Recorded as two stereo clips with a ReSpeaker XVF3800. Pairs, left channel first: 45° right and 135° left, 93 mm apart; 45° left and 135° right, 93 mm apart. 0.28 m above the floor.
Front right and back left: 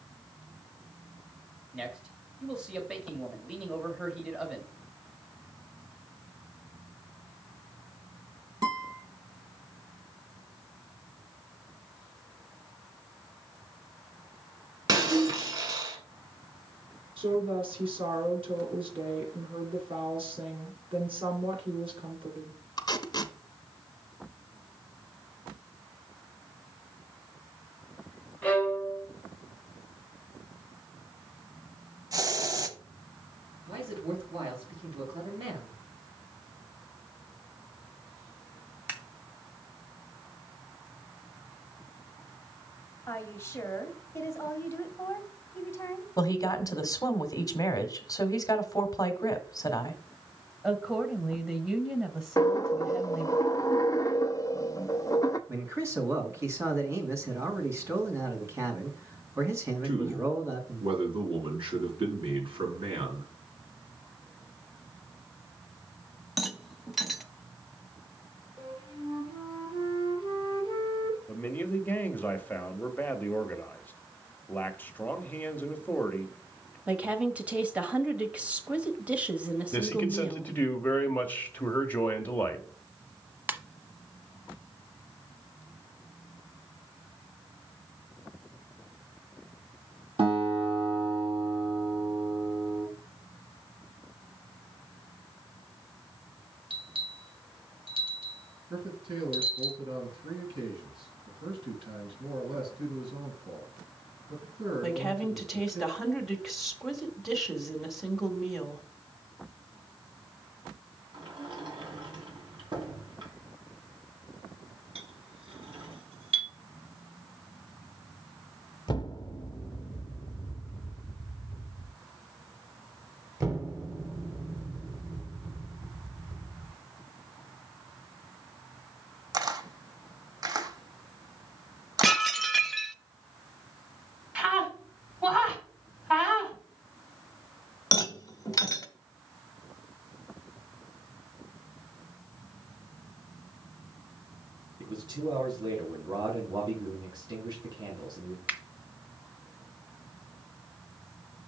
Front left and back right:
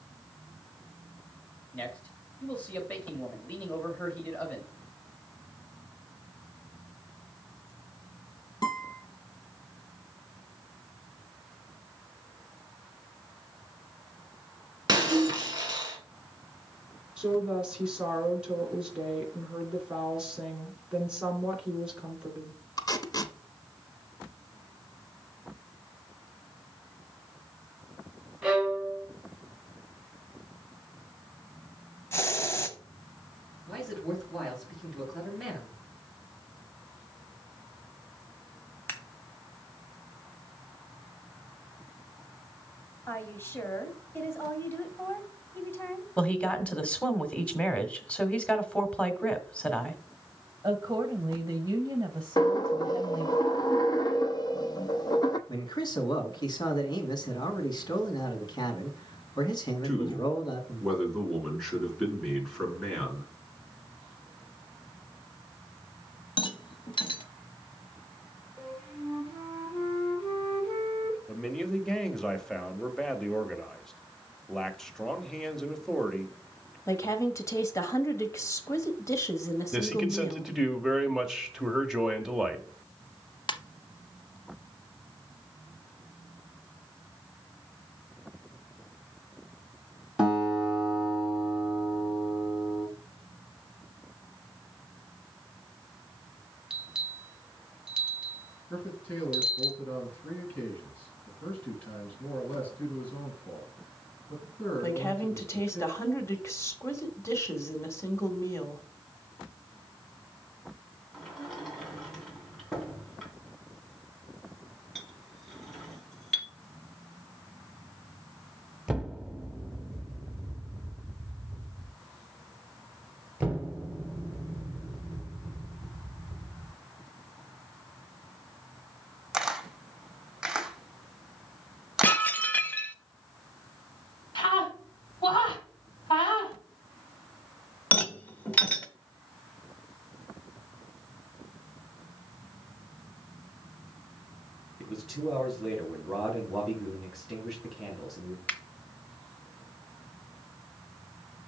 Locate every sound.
1.7 s a man speaking: 70° left, 1.6 m
8.6 s a guitar: 90° left, 2.0 m
14.9 s breaking glass: 175° left, 2 m
17.2 s a woman speaking: 145° left, 3 m
22.8 s tape being pulled: straight ahead, 0.8 m
28.4 s a violin: 75° right, 1.1 m
32.1 s a hiss: 100° left, 0.9 m
33.7 s a man speaking: 135° left, 5.5 m
38.9 s scissors: 85° left, 1.6 m
43.1 s a woman speaking: 5° right, 1.5 m
46.2 s a woman speaking: 25° right, 1.3 m
50.6 s a woman speaking: 165° right, 1.3 m
52.4 s a dropped coin: 5° left, 0.5 m
55.5 s a man speaking: 80° left, 2 m
59.8 s a man speaking: 130° left, 3.5 m
66.4 s a rattle: 45° left, 0.9 m
68.6 s a flute: 125° left, 3.5 m
71.3 s a man speaking: 30° right, 1.0 m
76.9 s a woman speaking: 70° left, 1.3 m
79.7 s a man speaking: 60° right, 1.1 m
83.5 s a ringtone: 70° left, 0.8 m
90.2 s a guitar: 140° left, 4.5 m
96.7 s a bell: 145° left, 2 m
98.7 s a man speaking: 115° left, 3.5 m
104.8 s a woman speaking: 45° left, 1.6 m
111.1 s a sliding door: 130° left, 3 m
115.0 s a clink: 130° left, 4 m
118.9 s an explosion: 55° right, 0.8 m
123.4 s an explosion: 165° left, 1.5 m
129.3 s a camera shutter: 145° left, 0.8 m
132.0 s dishes clattering: 40° left, 0.6 m
134.3 s a scream: 60° left, 3 m
137.9 s a rattle: 20° right, 1.0 m
144.8 s a man speaking: 135° left, 2 m
148.5 s a finger snap: 95° left, 0.9 m